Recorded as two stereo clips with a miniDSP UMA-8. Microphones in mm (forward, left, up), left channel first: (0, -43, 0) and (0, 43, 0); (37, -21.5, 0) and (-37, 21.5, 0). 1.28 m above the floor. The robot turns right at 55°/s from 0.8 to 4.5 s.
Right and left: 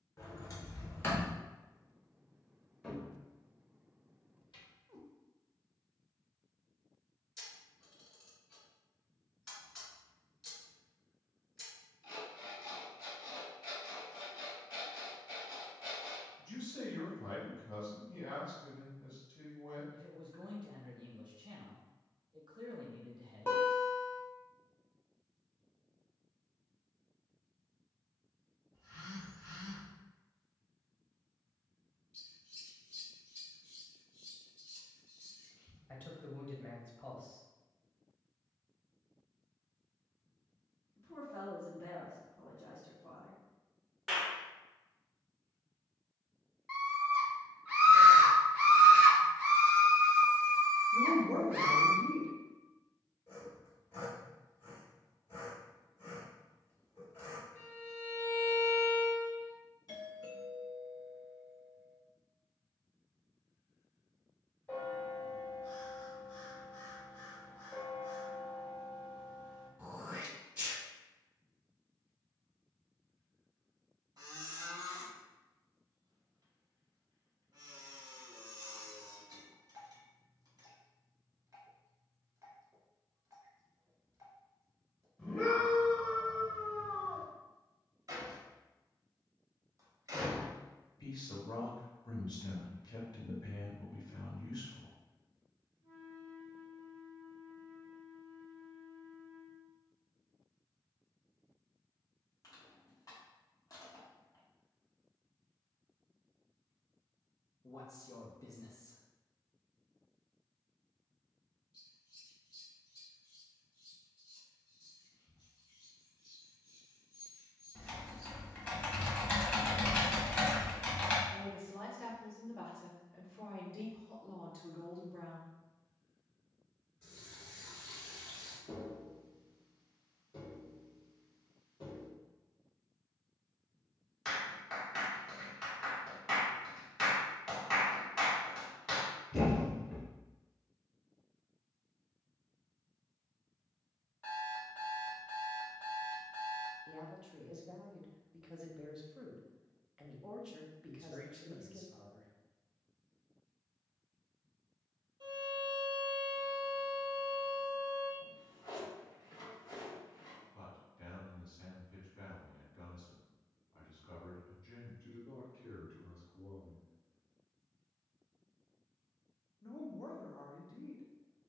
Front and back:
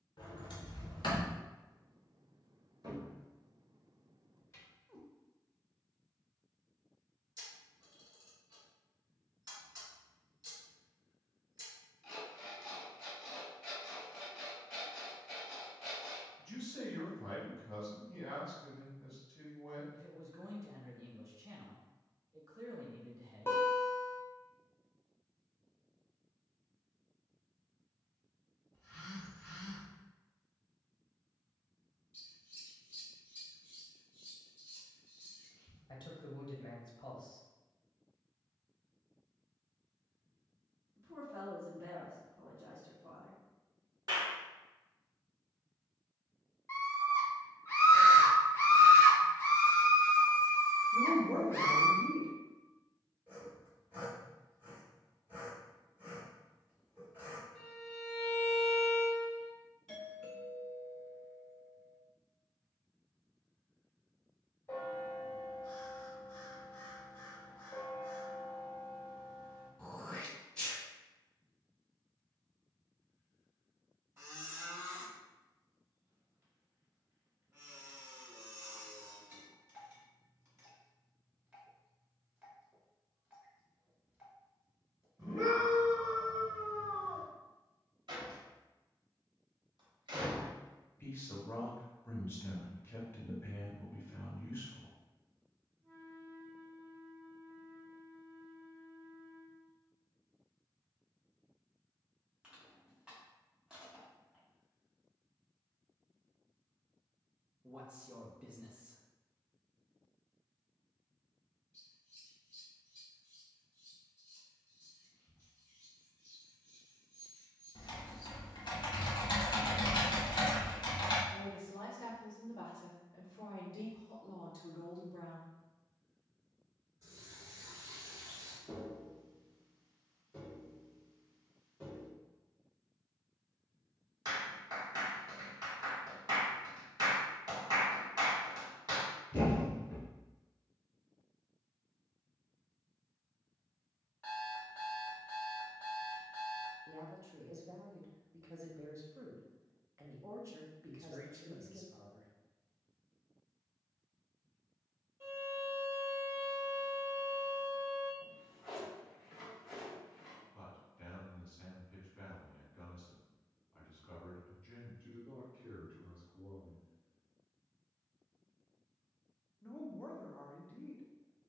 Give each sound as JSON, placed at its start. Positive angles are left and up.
{"t": 0.2, "sound": "a sliding door", "azimuth_deg": -45, "distance_m": 0.7}
{"t": 2.8, "sound": "a cupboard door", "azimuth_deg": 180, "distance_m": 0.8}
{"t": 4.9, "sound": "a cat meowing", "azimuth_deg": 75, "distance_m": 0.6}
{"t": 7.4, "sound": "a camera shutter", "azimuth_deg": -175, "distance_m": 1.6}
{"t": 12.0, "sound": "an alarm clock", "azimuth_deg": -115, "distance_m": 1.7}
{"t": 16.4, "sound": "a man speaking", "azimuth_deg": -115, "distance_m": 1.6}
{"t": 19.9, "sound": "a man speaking", "azimuth_deg": 105, "distance_m": 0.9}
{"t": 23.5, "sound": "a guitar", "azimuth_deg": -60, "distance_m": 0.6}
{"t": 28.7, "sound": "a phone buzzing", "azimuth_deg": -100, "distance_m": 1.2}
{"t": 32.1, "sound": "scissors", "azimuth_deg": -55, "distance_m": 1.0}
{"t": 35.9, "sound": "a man speaking", "azimuth_deg": -25, "distance_m": 0.8}
{"t": 41.0, "sound": "a woman speaking", "azimuth_deg": -150, "distance_m": 1.0}
{"t": 44.1, "sound": "a clap", "azimuth_deg": 180, "distance_m": 0.9}
{"t": 46.7, "sound": "a scream", "azimuth_deg": 10, "distance_m": 0.6}
{"t": 50.9, "sound": "a woman speaking", "azimuth_deg": -140, "distance_m": 1.2}
{"t": 53.3, "sound": "sawing", "azimuth_deg": -145, "distance_m": 1.4}
{"t": 57.5, "sound": "a violin", "azimuth_deg": -115, "distance_m": 1.1}
{"t": 59.9, "sound": "a doorbell", "azimuth_deg": -110, "distance_m": 1.7}
{"t": 64.7, "sound": "a bell", "azimuth_deg": -50, "distance_m": 1.0}
{"t": 69.8, "sound": "throat clearing", "azimuth_deg": 40, "distance_m": 1.0}
{"t": 74.2, "sound": "a squeak", "azimuth_deg": 105, "distance_m": 1.1}
{"t": 79.7, "sound": "dripping", "azimuth_deg": 80, "distance_m": 1.3}
{"t": 85.2, "sound": "a scream", "azimuth_deg": -165, "distance_m": 1.4}
{"t": 88.1, "sound": "a door slam", "azimuth_deg": 135, "distance_m": 0.8}
{"t": 91.0, "sound": "a man speaking", "azimuth_deg": -90, "distance_m": 0.9}
{"t": 95.8, "sound": "a flute", "azimuth_deg": 120, "distance_m": 1.3}
{"t": 102.4, "sound": "crushing", "azimuth_deg": -130, "distance_m": 1.1}
{"t": 107.6, "sound": "a man speaking", "azimuth_deg": -135, "distance_m": 0.7}
{"t": 111.7, "sound": "scissors", "azimuth_deg": -100, "distance_m": 1.2}
{"t": 117.8, "sound": "typing on a keyboard", "azimuth_deg": -15, "distance_m": 0.8}
{"t": 121.3, "sound": "a woman speaking", "azimuth_deg": -25, "distance_m": 0.7}
{"t": 127.0, "sound": "a running tap", "azimuth_deg": -170, "distance_m": 1.4}
{"t": 128.7, "sound": "tapping", "azimuth_deg": -105, "distance_m": 1.0}
{"t": 134.2, "sound": "a clap", "azimuth_deg": -175, "distance_m": 1.4}
{"t": 139.3, "sound": "a thud", "azimuth_deg": -5, "distance_m": 1.3}
{"t": 144.2, "sound": "an alarm clock", "azimuth_deg": -65, "distance_m": 0.8}
{"t": 146.9, "sound": "a woman speaking", "azimuth_deg": 165, "distance_m": 0.5}
{"t": 150.8, "sound": "a man speaking", "azimuth_deg": -165, "distance_m": 1.0}
{"t": 155.2, "sound": "a violin", "azimuth_deg": 95, "distance_m": 0.6}
{"t": 158.2, "sound": "a drawer", "azimuth_deg": -120, "distance_m": 1.0}
{"t": 160.5, "sound": "a man speaking", "azimuth_deg": -105, "distance_m": 1.4}
{"t": 165.0, "sound": "a man speaking", "azimuth_deg": -140, "distance_m": 1.2}
{"t": 169.6, "sound": "a woman speaking", "azimuth_deg": -95, "distance_m": 0.6}